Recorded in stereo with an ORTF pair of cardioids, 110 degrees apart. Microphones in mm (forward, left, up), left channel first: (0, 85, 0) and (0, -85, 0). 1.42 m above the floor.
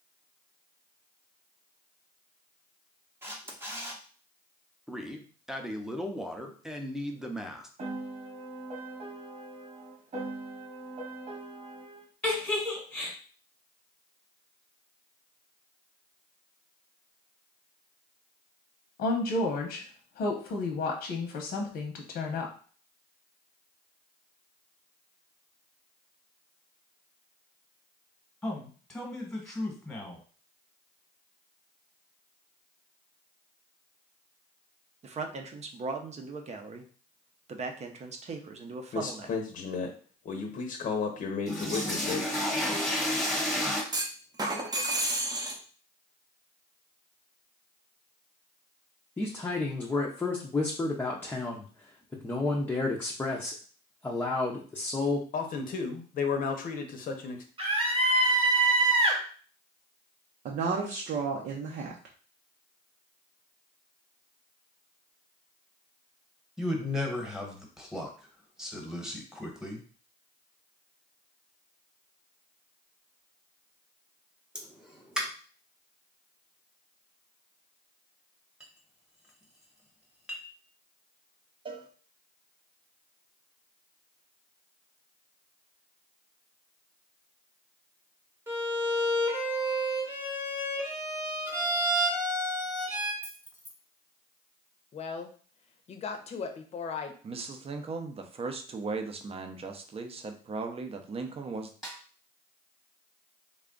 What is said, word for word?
three. Add a little water and knead the mass. On George, hopefully watching for something to turn up. Come, tell me the truth now. The front entrance broadens into a gallery. The back entrance tapers into a funnel. Miss Plantagenet, will you please call up your maid for witnesses? These tidings were at first whispered about town, but no one dared express aloud the soul. Often, too, they were maltreated to such an extent. A knot of straw in the hat. You would never have the pluck, said Lucy quickly. Well, you got to it before I... Missus Lincoln, the first to weigh this man justly, said proudly that Lincoln was...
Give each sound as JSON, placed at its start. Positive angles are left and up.
{"t": 3.2, "sound": "a camera shutter", "azimuth_deg": -15, "distance_m": 0.9}
{"t": 4.9, "sound": "a man speaking", "azimuth_deg": -5, "distance_m": 0.7}
{"t": 7.8, "sound": "a piano", "azimuth_deg": -40, "distance_m": 1.1}
{"t": 12.2, "sound": "a giggle", "azimuth_deg": 5, "distance_m": 1.3}
{"t": 19.0, "sound": "a woman speaking", "azimuth_deg": 65, "distance_m": 0.9}
{"t": 28.4, "sound": "a man speaking", "azimuth_deg": 5, "distance_m": 1.3}
{"t": 35.0, "sound": "a man speaking", "azimuth_deg": -40, "distance_m": 0.7}
{"t": 38.9, "sound": "a man speaking", "azimuth_deg": 45, "distance_m": 0.7}
{"t": 41.5, "sound": "a toilet flushing", "azimuth_deg": 0, "distance_m": 1.3}
{"t": 43.9, "sound": "a clunk", "azimuth_deg": -25, "distance_m": 0.8}
{"t": 49.2, "sound": "a man speaking", "azimuth_deg": 10, "distance_m": 0.6}
{"t": 55.3, "sound": "a man speaking", "azimuth_deg": 55, "distance_m": 0.7}
{"t": 57.6, "sound": "a scream", "azimuth_deg": -30, "distance_m": 0.7}
{"t": 60.5, "sound": "a woman speaking", "azimuth_deg": -65, "distance_m": 0.7}
{"t": 66.6, "sound": "a man speaking", "azimuth_deg": -5, "distance_m": 1.2}
{"t": 74.5, "sound": "a pop", "azimuth_deg": -5, "distance_m": 0.8}
{"t": 78.6, "sound": "a clink", "azimuth_deg": -5, "distance_m": 1.2}
{"t": 81.7, "sound": "a cowbell", "azimuth_deg": -30, "distance_m": 0.8}
{"t": 88.5, "sound": "a violin", "azimuth_deg": -15, "distance_m": 1.0}
{"t": 93.2, "sound": "keys jangling", "azimuth_deg": -10, "distance_m": 1.3}
{"t": 94.9, "sound": "a woman speaking", "azimuth_deg": 40, "distance_m": 0.7}
{"t": 97.2, "sound": "a man speaking", "azimuth_deg": -35, "distance_m": 0.6}
{"t": 101.8, "sound": "a snare drum", "azimuth_deg": 0, "distance_m": 1.4}